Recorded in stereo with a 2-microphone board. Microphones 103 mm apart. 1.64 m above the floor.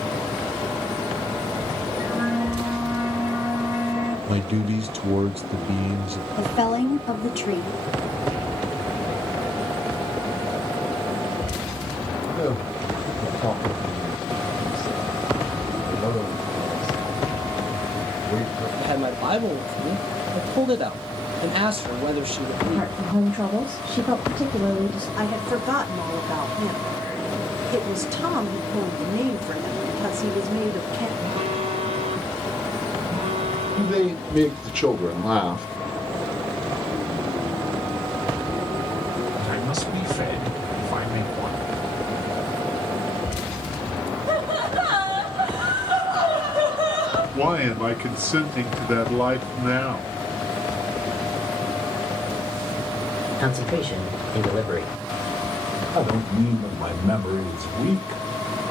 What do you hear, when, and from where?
2.0 s a flute: 15° right (ahead or behind), 1.1 m
4.3 s a man speaking: 80° right, 0.6 m
6.4 s a woman speaking: 80° left, 0.6 m
12.3 s a man speaking: 20° left (ahead or behind), 0.9 m
18.8 s a man speaking: 65° right (ahead or behind), 0.6 m
22.6 s a woman speaking: 20° right (ahead or behind), 0.9 m
25.2 s a woman speaking: 25° right (ahead or behind), 1.4 m
31.2 s a phone buzzing: 65° right (ahead or behind), 1.0 m
33.8 s a man speaking: 10° right (ahead or behind), 1.2 m
39.4 s a man speaking: 40° right (ahead or behind), 1.9 m
44.3 s laughter: 45° right (ahead or behind), 3 m
47.3 s a man speaking: 20° right (ahead or behind), 1.1 m
53.4 s a man speaking: 5° right (ahead or behind), 1.0 m
56.0 s a man speaking: 70° right (ahead or behind), 1.7 m